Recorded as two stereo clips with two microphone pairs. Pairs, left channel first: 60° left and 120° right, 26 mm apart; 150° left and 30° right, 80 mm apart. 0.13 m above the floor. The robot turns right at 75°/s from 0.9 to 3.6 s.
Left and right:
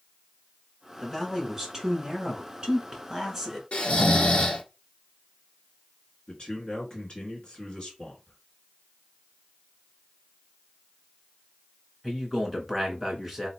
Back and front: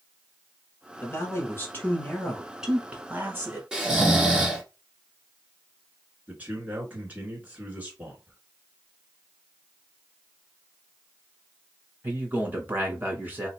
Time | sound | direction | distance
1.0 | a man speaking | 130° left | 1.2 m
3.7 | snoring | 45° left | 1.1 m
6.3 | a man speaking | 30° left | 1.9 m
12.0 | a man speaking | 40° right | 1.4 m